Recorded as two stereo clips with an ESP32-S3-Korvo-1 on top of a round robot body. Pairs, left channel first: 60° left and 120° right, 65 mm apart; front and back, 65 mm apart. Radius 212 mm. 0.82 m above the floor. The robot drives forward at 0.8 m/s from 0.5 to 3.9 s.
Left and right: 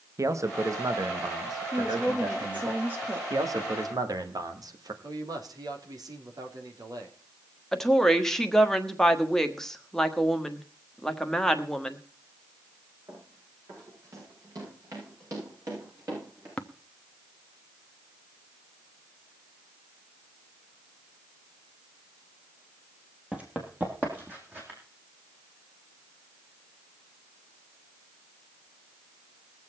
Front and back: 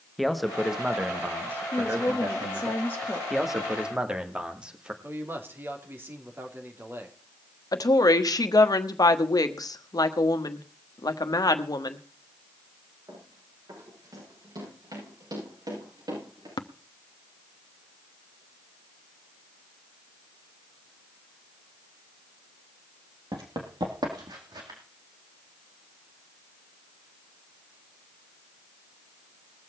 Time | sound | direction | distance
0.2 | a man speaking | 90° right | 1.4 m
1.7 | a woman speaking | 45° right | 2.5 m
3.3 | a man speaking | 90° right | 2 m
5.0 | a man speaking | 125° right | 3.5 m
7.7 | a woman speaking | 25° right | 1.4 m
13.1 | running footsteps | 155° right | 9.5 m
16.6 | tapping | 15° right | 0.7 m
23.3 | running footsteps | 165° left | 1.8 m